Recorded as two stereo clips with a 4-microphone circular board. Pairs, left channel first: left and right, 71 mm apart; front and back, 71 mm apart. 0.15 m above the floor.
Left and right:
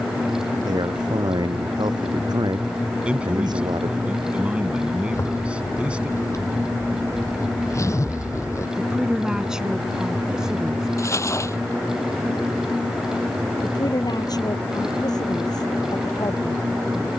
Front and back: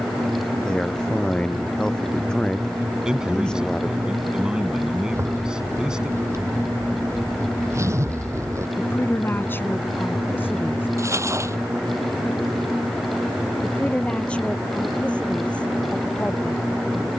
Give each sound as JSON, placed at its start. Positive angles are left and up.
{"t": 0.6, "sound": "a man speaking", "azimuth_deg": -80}
{"t": 3.0, "sound": "a man speaking", "azimuth_deg": -125}
{"t": 5.1, "sound": "a zipper", "azimuth_deg": 135}
{"t": 8.8, "sound": "a woman speaking", "azimuth_deg": -20}
{"t": 11.0, "sound": "crumpling", "azimuth_deg": 135}
{"t": 13.6, "sound": "a woman speaking", "azimuth_deg": 75}